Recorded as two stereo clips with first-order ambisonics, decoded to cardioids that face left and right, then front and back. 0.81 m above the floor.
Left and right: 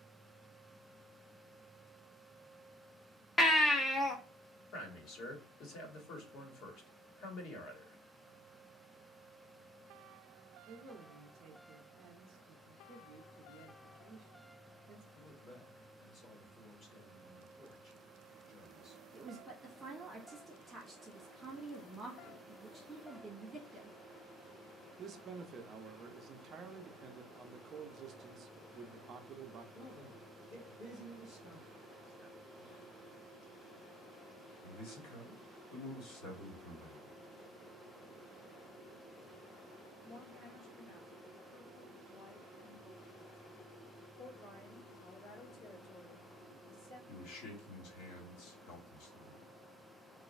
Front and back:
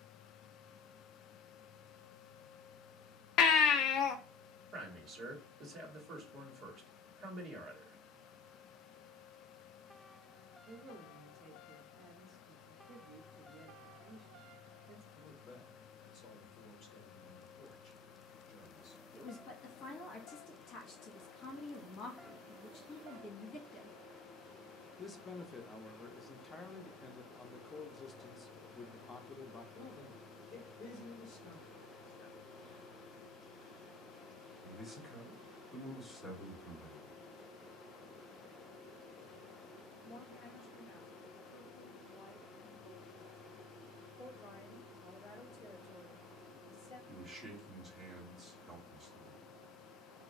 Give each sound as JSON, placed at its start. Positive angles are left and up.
{"t": 3.4, "sound": "a baby crying", "azimuth_deg": 20, "distance_m": 0.5}
{"t": 4.7, "sound": "a man speaking", "azimuth_deg": 125, "distance_m": 1.3}
{"t": 10.7, "sound": "a man speaking", "azimuth_deg": -130, "distance_m": 0.6}
{"t": 15.2, "sound": "a man speaking", "azimuth_deg": 35, "distance_m": 1.4}
{"t": 19.1, "sound": "a woman speaking", "azimuth_deg": -10, "distance_m": 1.2}
{"t": 25.0, "sound": "a man speaking", "azimuth_deg": -65, "distance_m": 0.5}
{"t": 29.7, "sound": "a man speaking", "azimuth_deg": 40, "distance_m": 1.6}
{"t": 34.6, "sound": "a man speaking", "azimuth_deg": 85, "distance_m": 1.6}
{"t": 40.0, "sound": "a woman speaking", "azimuth_deg": 40, "distance_m": 0.8}
{"t": 44.2, "sound": "a woman speaking", "azimuth_deg": 60, "distance_m": 2.0}
{"t": 47.1, "sound": "a man speaking", "azimuth_deg": 95, "distance_m": 1.5}